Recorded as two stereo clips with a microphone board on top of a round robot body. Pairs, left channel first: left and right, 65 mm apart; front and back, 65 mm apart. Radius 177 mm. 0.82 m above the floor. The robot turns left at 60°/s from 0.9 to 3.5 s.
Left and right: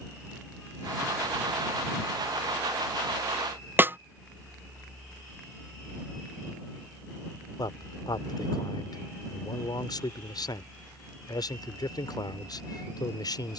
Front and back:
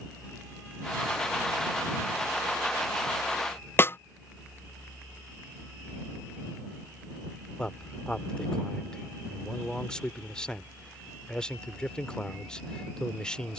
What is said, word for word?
Up, up they climbed in one long sweeping ascent, passing through drifting clouds till the machine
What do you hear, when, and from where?
3.8 s a snare drum: 40° right
7.6 s a man speaking: 80° left